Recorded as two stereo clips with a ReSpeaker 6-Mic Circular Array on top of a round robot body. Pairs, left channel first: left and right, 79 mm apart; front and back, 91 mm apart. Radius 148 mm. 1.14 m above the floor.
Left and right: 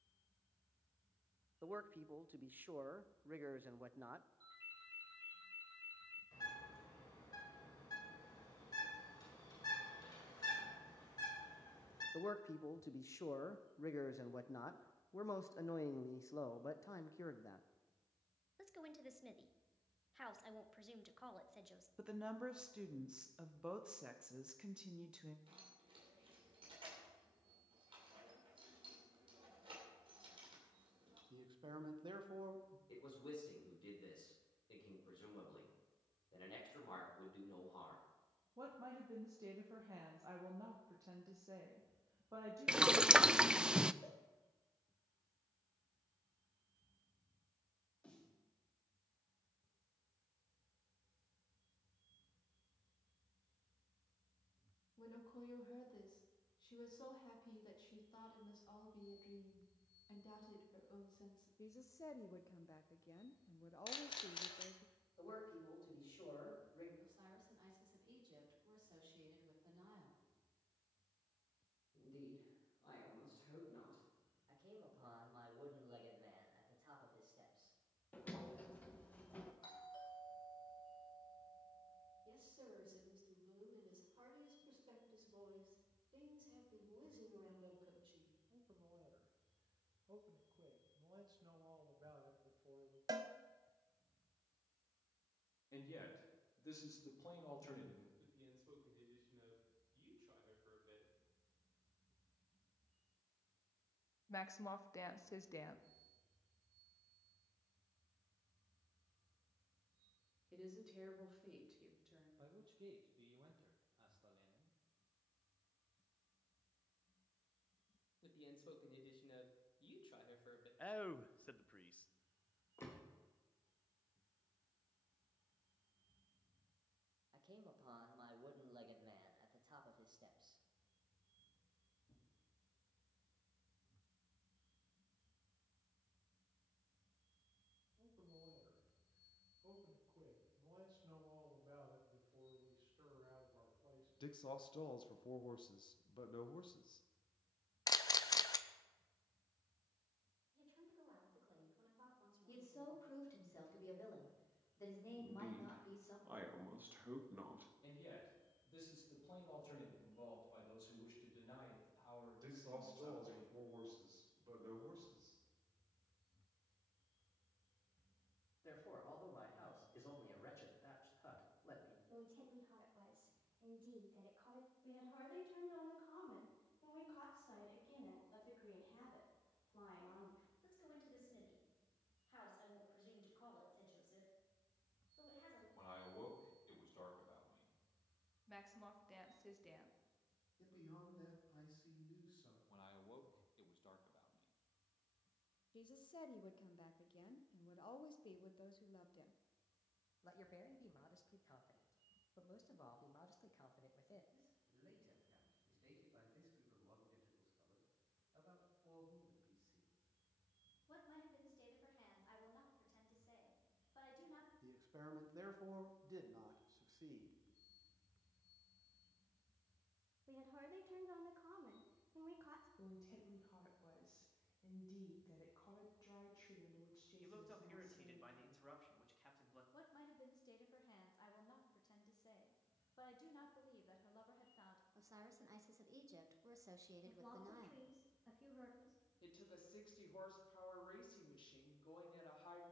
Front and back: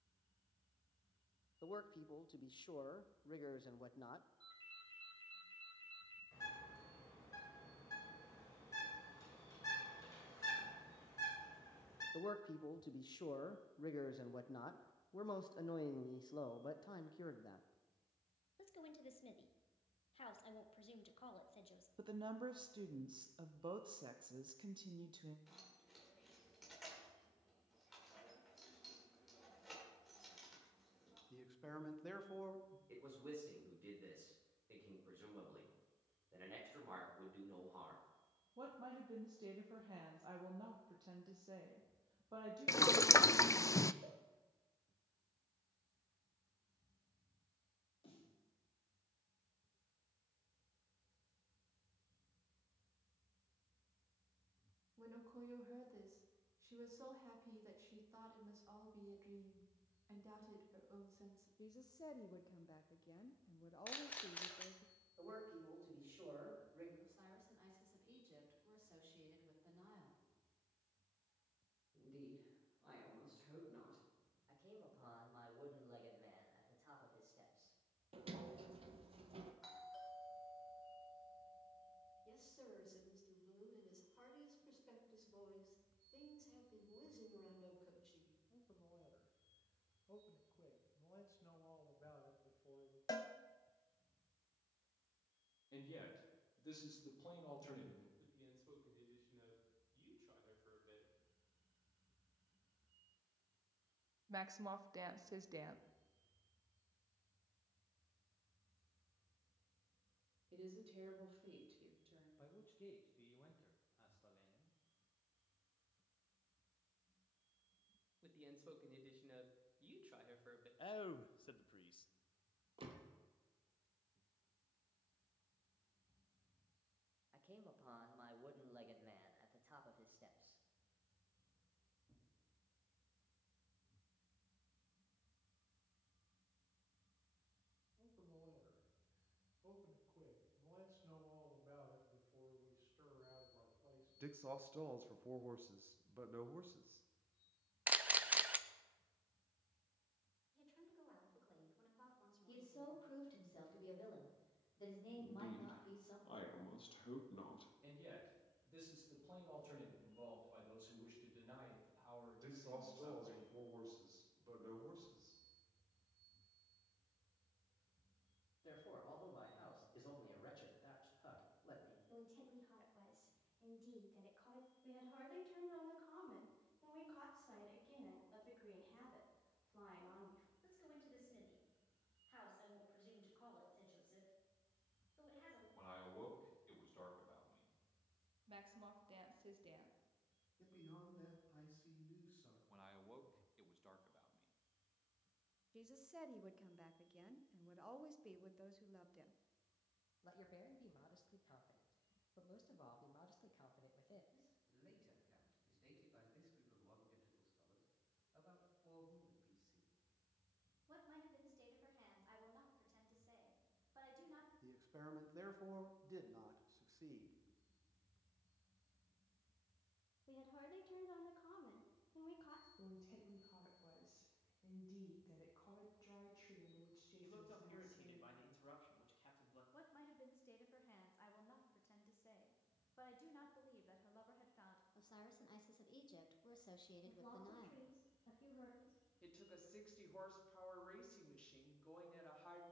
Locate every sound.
1.6 s a man speaking: 25° right, 0.6 m
4.4 s a ringtone: 135° right, 3.5 m
6.3 s a bird: 55° left, 5 m
12.1 s a man speaking: 40° left, 0.6 m
18.6 s a woman speaking: 5° right, 0.9 m
22.0 s a woman speaking: 165° right, 0.7 m
25.5 s keys jangling: 90° right, 2.5 m
31.3 s a man speaking: 90° right, 1.3 m
32.9 s a man speaking: 110° left, 3.5 m
38.6 s a woman speaking: 140° right, 1.2 m
42.7 s boiling: 20° right, 0.5 m
44.0 s a cowbell: 150° left, 0.9 m
48.0 s a snare drum: 15° left, 3 m
55.0 s a woman speaking: 120° left, 2.5 m
61.6 s a woman speaking: 40° left, 0.7 m
63.9 s a camera shutter: 75° left, 0.7 m
65.2 s a man speaking: 115° left, 6 m
67.0 s a woman speaking: 115° right, 4.5 m
71.9 s a man speaking: 100° left, 5.5 m
74.5 s a man speaking: 120° right, 4.5 m
78.1 s a sliding door: 160° left, 0.9 m
79.6 s a doorbell: 90° left, 4 m
82.2 s a woman speaking: 85° right, 4.5 m
88.5 s a man speaking: 60° right, 1.9 m
93.1 s a cowbell: 50° right, 0.6 m
95.7 s a man speaking: 45° left, 3 m
98.2 s a man speaking: 125° right, 4 m
104.3 s a woman speaking: 135° left, 0.9 m
110.5 s a woman speaking: 175° right, 3 m
112.4 s a man speaking: 70° right, 1.2 m
118.2 s a man speaking: 105° left, 1.5 m
120.8 s a man speaking: 15° left, 0.6 m
122.8 s a door slam: 150° left, 1.3 m
127.3 s a man speaking: 110° right, 1.6 m
132.1 s tearing paper: 105° left, 3 m
138.0 s a man speaking: 125° right, 4.5 m
144.2 s a man speaking: 110° left, 0.5 m
147.9 s a camera shutter: 110° left, 0.7 m
150.5 s a woman speaking: 90° right, 5 m
152.5 s a woman speaking: 40° left, 3.5 m
155.2 s a man speaking: 25° right, 1.6 m
157.8 s a man speaking: 110° left, 6 m
162.4 s a man speaking: 130° right, 4.5 m
168.6 s a man speaking: 40° left, 4 m
172.1 s a woman speaking: 95° right, 3.5 m
174.8 s a woman speaking: 80° left, 7 m
180.6 s a woman speaking: 70° left, 5 m
185.8 s a man speaking: 70° left, 5.5 m
188.5 s a woman speaking: straight behind, 1.7 m
190.6 s a man speaking: 70° left, 4 m
192.7 s a man speaking: 95° left, 1.2 m
195.7 s a woman speaking: 95° left, 0.7 m
200.2 s a man speaking: 40° left, 1.1 m
204.3 s a man speaking: 100° right, 5.5 m
210.9 s a woman speaking: 125° left, 4 m
214.6 s a man speaking: 130° right, 1.6 m
220.3 s a woman speaking: 35° right, 1.3 m
222.8 s a woman speaking: 50° left, 2 m
227.2 s a man speaking: straight ahead, 2.5 m
229.7 s a woman speaking: 60° left, 1.4 m
234.9 s a woman speaking: 40° right, 1.1 m
237.1 s a woman speaking: 5° right, 1.9 m
239.2 s a woman speaking: 80° left, 2.5 m